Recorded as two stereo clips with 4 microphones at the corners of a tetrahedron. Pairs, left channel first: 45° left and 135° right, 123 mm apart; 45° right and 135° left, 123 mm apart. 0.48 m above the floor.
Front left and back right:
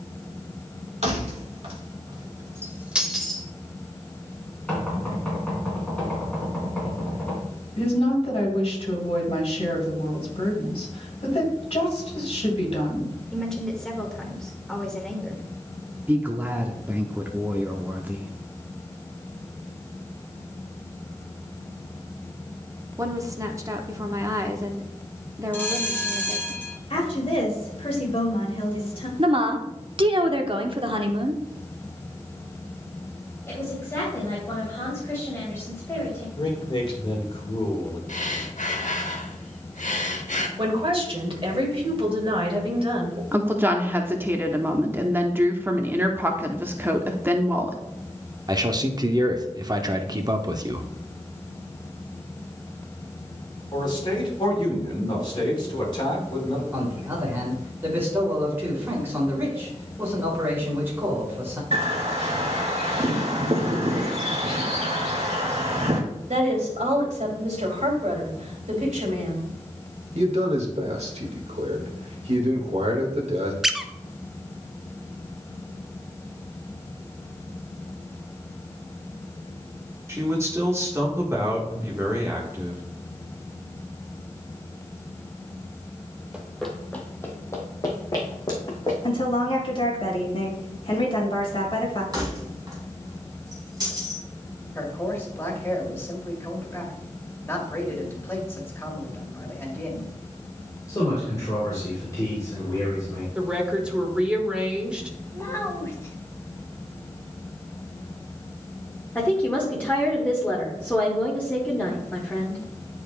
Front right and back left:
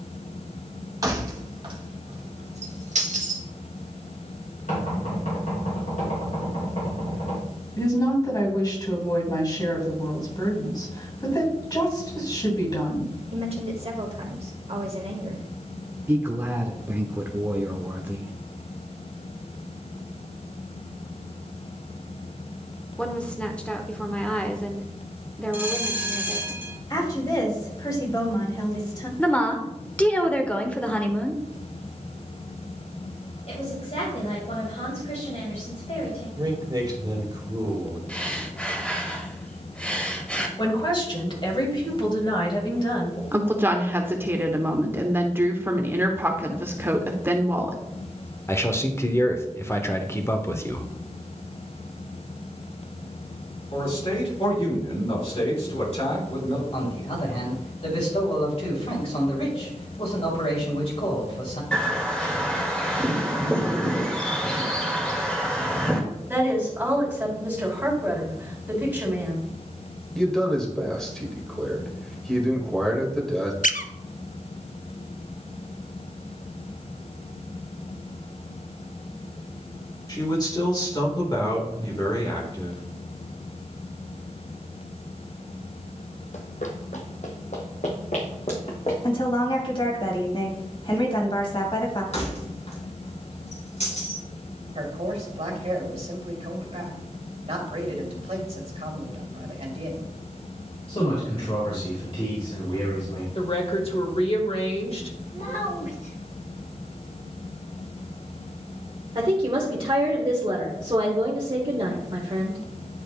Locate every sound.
1.0 s keys jangling: 165° right, 1.6 m; by 3.4 s 125° left, 1.2 m
4.7 s knocking: 35° right, 3.5 m
7.8 s a woman speaking: 10° left, 3 m
13.3 s a woman speaking: 130° left, 1.6 m
16.1 s a man speaking: 170° left, 0.7 m
23.0 s a woman speaking: 115° right, 0.8 m
25.5 s a bell: 95° left, 1.1 m
26.9 s a woman speaking: 10° left, 2.5 m
29.2 s a woman speaking: 120° right, 0.9 m
33.5 s a woman speaking: 25° right, 3 m
36.4 s a man speaking: 85° left, 1.8 m
38.1 s breathing: 35° left, 0.9 m
40.6 s a woman speaking: 90° right, 1.8 m
43.3 s a woman speaking: 175° left, 0.9 m
48.5 s a man speaking: 100° right, 0.8 m
53.7 s a man speaking: 5° right, 3.5 m
56.7 s a man speaking: 65° right, 2.5 m
61.7 s a bird: 125° right, 1.8 m
66.3 s a woman speaking: 150° right, 3 m
70.2 s a man speaking: 130° right, 1.7 m
73.6 s a squeak: 45° right, 0.5 m
80.1 s a man speaking: 80° right, 1.4 m
86.3 s running footsteps: 55° right, 0.9 m; by 88.9 s 10° right, 2.5 m
89.0 s a woman speaking: straight ahead, 2 m
92.1 s keys jangling: 75° right, 2.5 m
94.8 s a man speaking: 110° left, 2.5 m
100.9 s a man speaking: 15° right, 2.5 m
103.3 s a woman speaking: 55° right, 1.6 m
105.3 s a child speaking: 25° right, 1.8 m
109.2 s a woman speaking: 120° left, 1.4 m